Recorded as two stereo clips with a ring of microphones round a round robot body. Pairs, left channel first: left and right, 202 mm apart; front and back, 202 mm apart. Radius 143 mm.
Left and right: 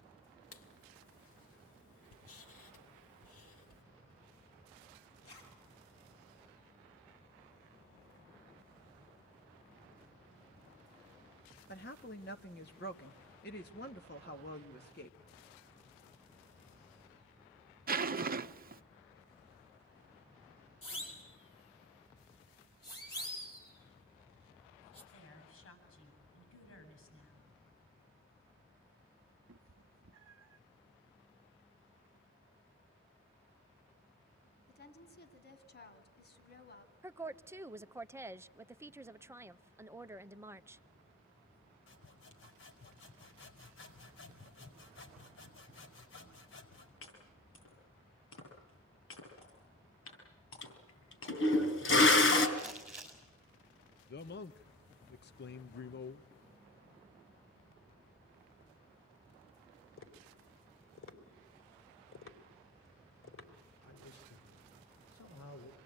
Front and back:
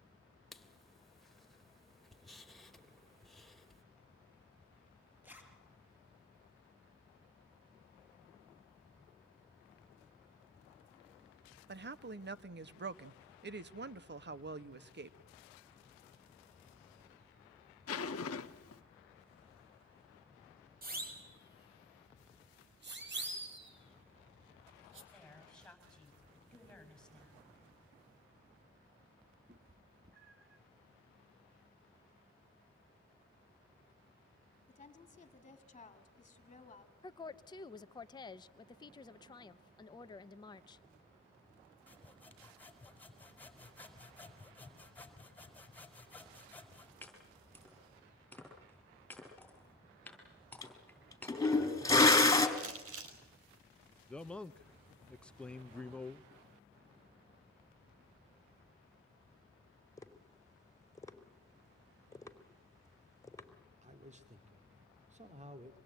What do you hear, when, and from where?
0.5 s writing: 90° left, 3 m
5.2 s a zipper: 100° left, 6 m
11.7 s a woman speaking: 145° left, 1.1 m
17.9 s a zipper: 40° right, 0.9 m
20.8 s a siren: 135° left, 6 m; by 25.0 s 165° left, 4.5 m
25.1 s a woman speaking: 85° left, 8 m
29.5 s a cat meowing: 125° right, 0.6 m
34.7 s a woman speaking: 60° left, 3 m
37.0 s a woman speaking: 30° right, 0.8 m
41.9 s sawing: 80° left, 5 m
47.0 s chopping: 85° left, 9.5 m
50.6 s a toilet flushing: 75° left, 4.5 m
52.6 s crumpling: 175° right, 4.5 m
54.1 s a man speaking: 85° left, 0.9 m
60.0 s tapping: 75° left, 3.5 m
63.8 s a man speaking: 125° left, 2.5 m